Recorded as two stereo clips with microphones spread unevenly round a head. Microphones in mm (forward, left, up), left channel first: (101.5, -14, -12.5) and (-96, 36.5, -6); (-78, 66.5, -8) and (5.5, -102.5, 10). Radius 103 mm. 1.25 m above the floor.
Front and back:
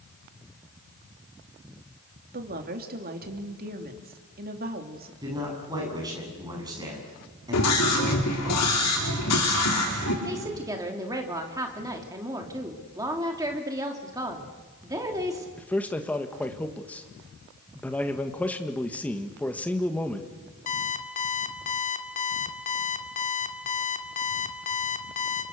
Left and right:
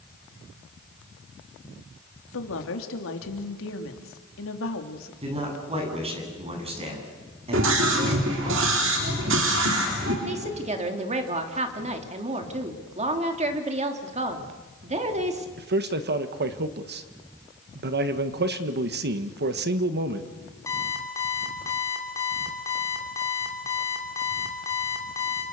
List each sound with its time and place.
2.3 s a woman speaking: 120° left, 3 m
5.2 s a man speaking: 120° right, 9 m
7.5 s a scream: 30° right, 3.5 m
10.2 s a woman speaking: 120° right, 3 m
15.6 s a man speaking: 95° right, 1.8 m
20.7 s an alarm clock: 40° left, 2.5 m